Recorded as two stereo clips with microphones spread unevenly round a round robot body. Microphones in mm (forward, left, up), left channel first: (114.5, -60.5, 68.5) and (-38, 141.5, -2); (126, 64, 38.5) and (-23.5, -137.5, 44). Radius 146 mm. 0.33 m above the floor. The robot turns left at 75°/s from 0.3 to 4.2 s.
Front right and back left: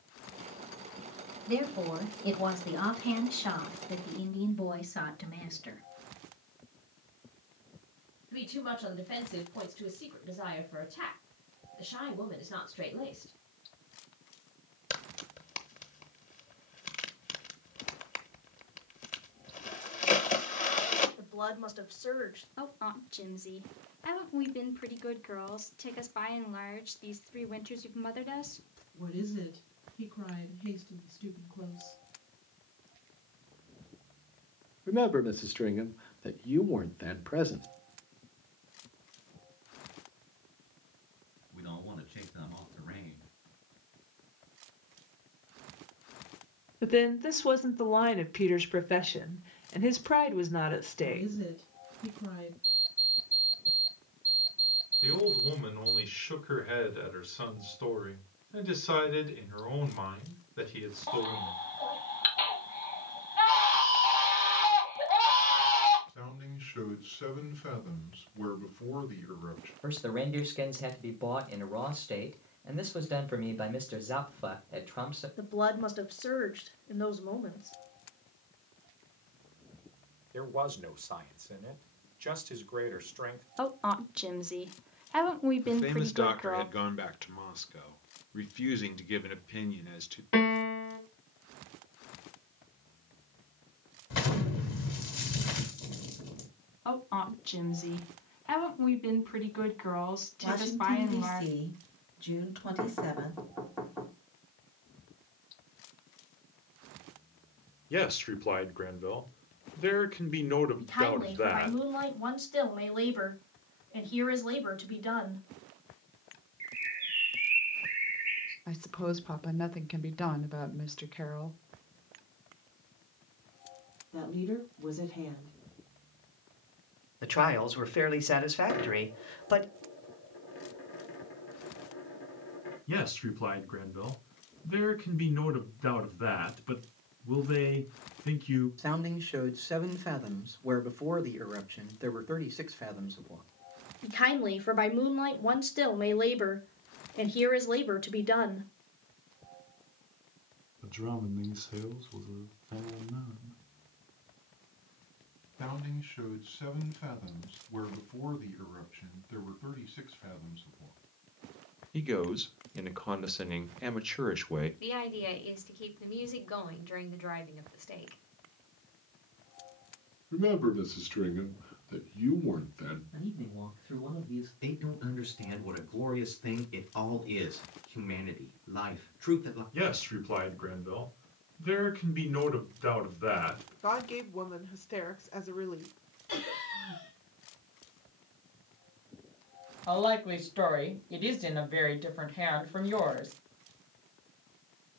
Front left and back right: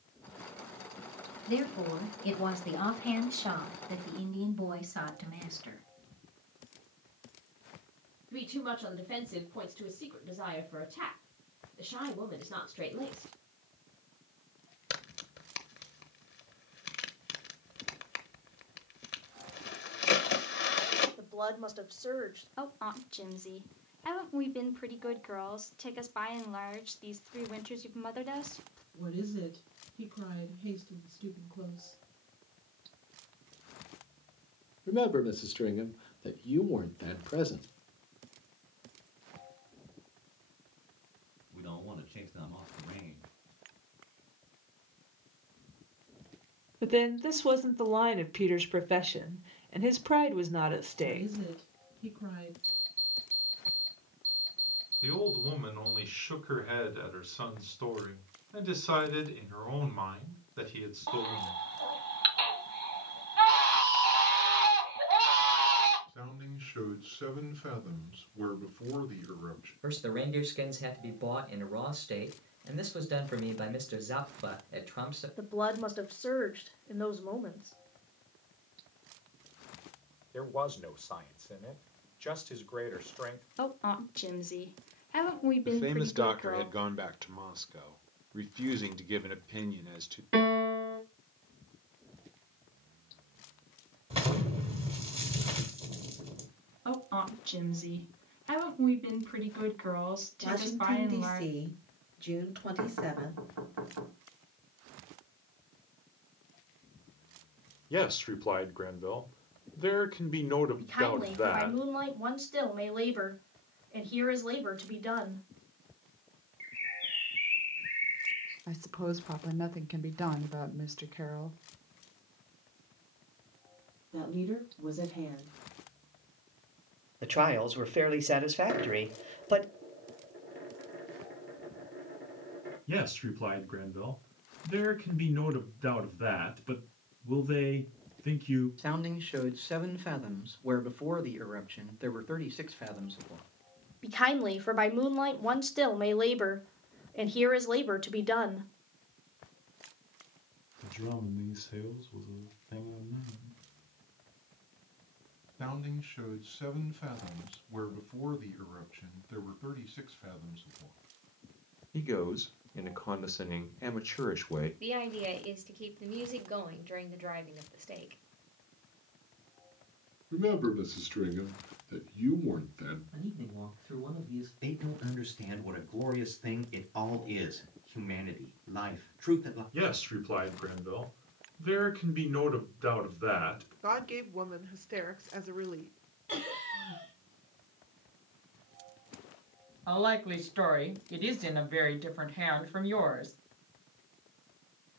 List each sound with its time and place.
1.5 s a woman speaking: 90° left, 2.5 m; by 5.8 s 115° right, 2.5 m
8.3 s a woman speaking: 55° right, 3.5 m
14.9 s a crack: 15° left, 0.9 m
21.2 s a woman speaking: 50° right, 1.5 m
22.6 s a woman speaking: 25° right, 1.2 m
28.9 s a woman speaking: 90° right, 3 m
34.9 s a man speaking: 65° left, 1.1 m
41.5 s a man speaking: 65° right, 6.5 m
46.8 s a woman speaking: 110° right, 1.0 m
51.0 s a woman speaking: 110° right, 2 m
52.6 s an alarm clock: 165° right, 1.1 m
55.0 s a man speaking: 105° right, 3 m
61.1 s a baby crying: 120° right, 2 m
66.1 s a man speaking: 100° right, 4 m
69.8 s a man speaking: 165° right, 1.4 m
75.4 s a woman speaking: 20° right, 0.9 m
80.3 s a man speaking: 140° left, 1.2 m
83.6 s a woman speaking: 70° left, 1.0 m
85.7 s a man speaking: 70° right, 0.9 m
90.3 s a piano: 85° right, 3.5 m
94.1 s an explosion: 60° right, 2 m
96.8 s a woman speaking: 85° right, 3 m
100.4 s a woman speaking: 75° right, 5.5 m
102.8 s knocking: 145° right, 2 m
107.9 s a man speaking: 5° right, 1.1 m
110.8 s a woman speaking: 80° right, 4 m
116.6 s a bird: 135° left, 1.4 m
118.7 s a woman speaking: 175° left, 0.9 m
124.1 s a woman speaking: 90° right, 3.5 m
127.2 s a man speaking: 70° right, 1.4 m
128.7 s a dropped coin: 75° right, 3.5 m
132.9 s a man speaking: 65° right, 5.5 m
138.8 s a man speaking: 150° left, 1.1 m
144.0 s a woman speaking: 30° right, 1.3 m
150.8 s a man speaking: 90° left, 1.5 m
155.6 s a man speaking: 60° right, 3 m
161.9 s a man speaking: 105° left, 0.8 m
164.8 s a woman speaking: 70° right, 1.5 m
170.3 s a man speaking: 80° right, 3 m
173.1 s a man speaking: 105° right, 2.5 m
174.6 s a man speaking: 85° right, 5.5 m
179.7 s a man speaking: 100° right, 4 m
183.8 s a woman speaking: 125° right, 1.0 m
186.3 s laughter: 65° right, 2.5 m
189.9 s a woman speaking: 135° right, 2.5 m